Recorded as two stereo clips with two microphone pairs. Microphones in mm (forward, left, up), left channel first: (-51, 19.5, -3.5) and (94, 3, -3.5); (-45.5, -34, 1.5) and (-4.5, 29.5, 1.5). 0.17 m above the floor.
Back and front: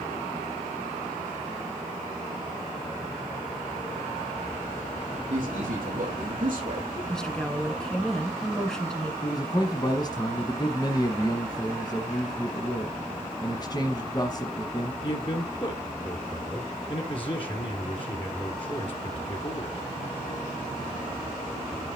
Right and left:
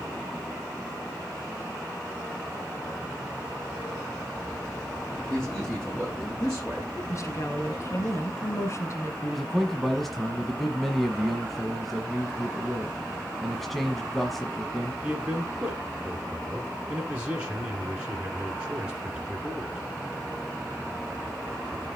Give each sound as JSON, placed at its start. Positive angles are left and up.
{"t": 5.3, "sound": "a man speaking", "azimuth_deg": -40, "distance_m": 8.0}
{"t": 7.1, "sound": "a woman speaking", "azimuth_deg": -100, "distance_m": 1.8}
{"t": 9.2, "sound": "a man speaking", "azimuth_deg": 150, "distance_m": 1.1}
{"t": 15.0, "sound": "a man speaking", "azimuth_deg": 130, "distance_m": 1.8}